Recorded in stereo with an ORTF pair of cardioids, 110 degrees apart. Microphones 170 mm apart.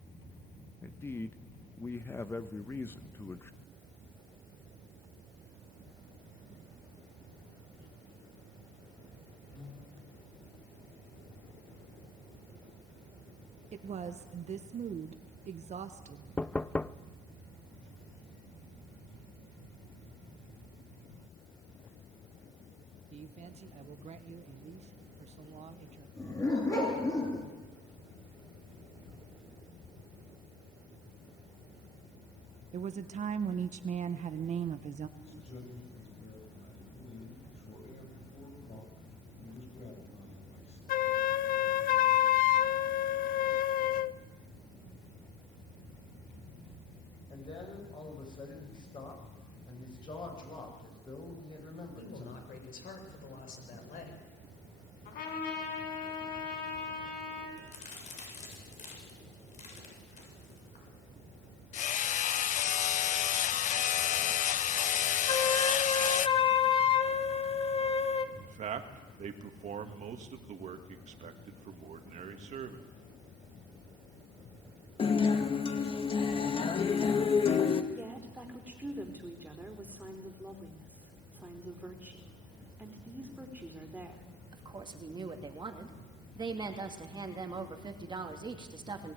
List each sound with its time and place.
0.8 s a man speaking: 15° left, 1.2 m
9.6 s a piano: 25° left, 9.5 m
13.7 s a woman speaking: 45° right, 1.5 m
16.4 s knocking: 10° left, 0.6 m
23.1 s a man speaking: 45° right, 1.5 m
26.2 s a dog barking: 20° left, 8.5 m
32.7 s a woman speaking: 45° right, 1.2 m
35.2 s a man speaking: 40° left, 9 m
40.9 s a flute: 65° left, 0.7 m
47.3 s a man speaking: 30° left, 8 m
52.0 s a man speaking: 60° left, 6 m
55.0 s a trumpet: 65° left, 5.5 m
57.6 s a crack: 50° left, 8 m
61.7 s hammering: 50° left, 0.7 m
65.3 s a flute: 40° left, 1.8 m
68.3 s a man speaking: 50° right, 2.5 m
75.0 s a guitar: 35° left, 1.9 m
77.9 s a woman speaking: 10° right, 4.5 m
84.5 s a woman speaking: 25° right, 2.5 m